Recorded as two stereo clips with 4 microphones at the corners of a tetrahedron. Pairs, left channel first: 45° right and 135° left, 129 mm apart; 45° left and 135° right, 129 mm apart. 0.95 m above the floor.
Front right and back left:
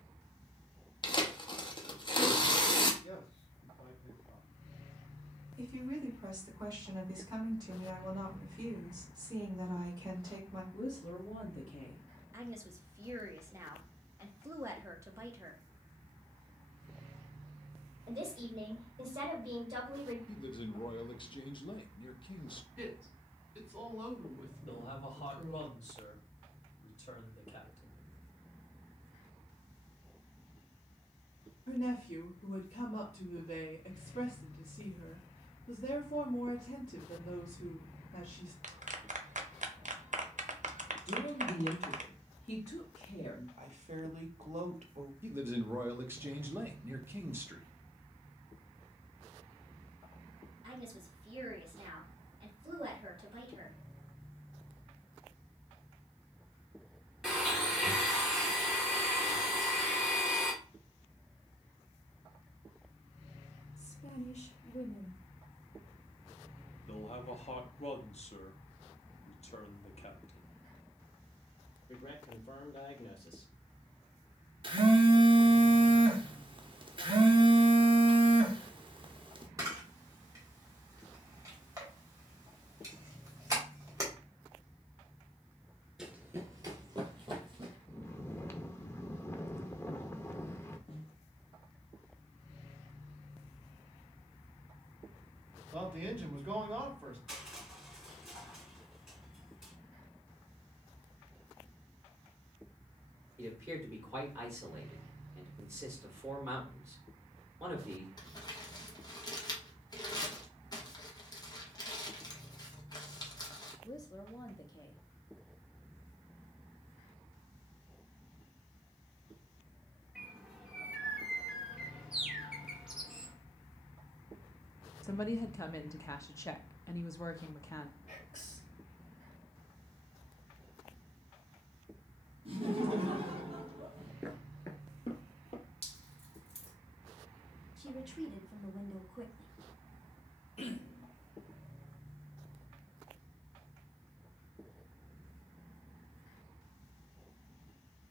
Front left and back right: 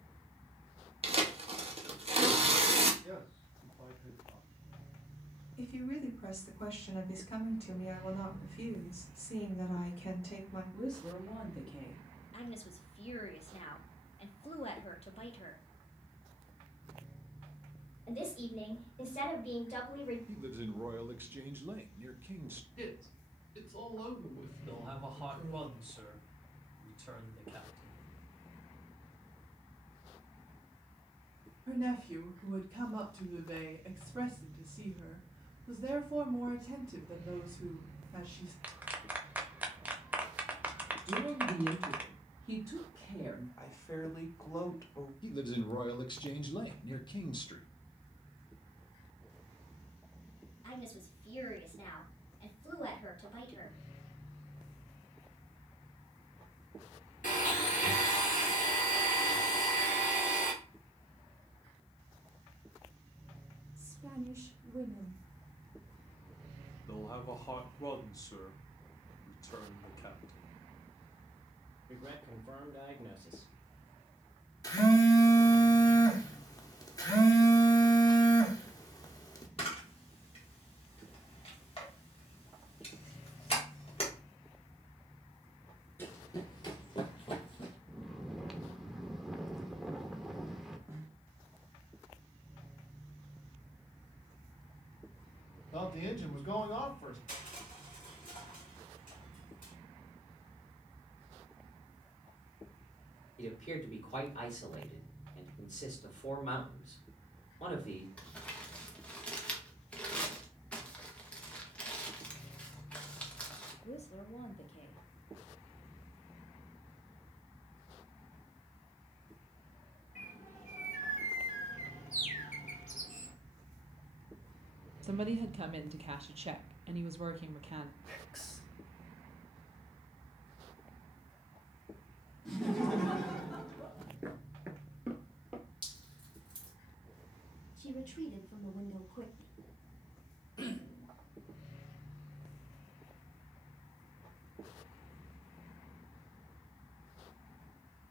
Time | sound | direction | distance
1.0 | tearing paper | 95° right | 0.7 m
3.0 | a man speaking | 50° right | 1.8 m
5.6 | a woman speaking | 80° left | 1.8 m
10.7 | a woman speaking | 40° right | 1.5 m
12.3 | a woman speaking | 70° left | 1.0 m
18.1 | a woman speaking | 75° left | 3 m
20.3 | a man speaking | 65° right | 0.7 m
22.8 | a woman speaking | 65° left | 3 m
24.7 | a man speaking | 60° right | 2 m
31.7 | a woman speaking | 70° right | 1.5 m
38.6 | a clap | 150° left | 0.6 m
41.0 | a woman speaking | 70° right | 1.6 m
43.6 | a woman speaking | 110° left | 1.0 m
45.2 | a man speaking | 75° left | 0.8 m
50.6 | a woman speaking | 95° left | 2.5 m
57.2 | a blender | 50° left | 1.7 m
63.8 | a woman speaking | 65° right | 1.3 m
66.9 | a man speaking | 15° right | 0.9 m
71.9 | a man speaking | 80° right | 1.8 m
74.6 | a phone buzzing | 100° left | 0.7 m
79.6 | a camera shutter | 75° left | 1.5 m
86.0 | running footsteps | 60° left | 0.9 m
87.9 | snoring | 50° right | 0.6 m
90.9 | a snare drum | 70° right | 1.0 m
95.7 | a man speaking | 60° left | 2.5 m
97.3 | crushing | 50° left | 2.5 m
103.4 | a man speaking | 65° left | 2.5 m
108.2 | crumpling | 30° right | 1.0 m
113.8 | a woman speaking | 15° left | 0.9 m
120.2 | a bird | 50° left | 1.0 m
125.0 | a woman speaking | 105° right | 0.5 m
128.1 | whispering | 45° right | 1.5 m
132.4 | laughter | 130° left | 1.1 m
134.2 | footsteps | 155° right | 0.9 m
135.8 | dripping | 80° right | 1.6 m
137.8 | a woman speaking | 50° left | 1.3 m
140.6 | throat clearing | 10° right | 0.7 m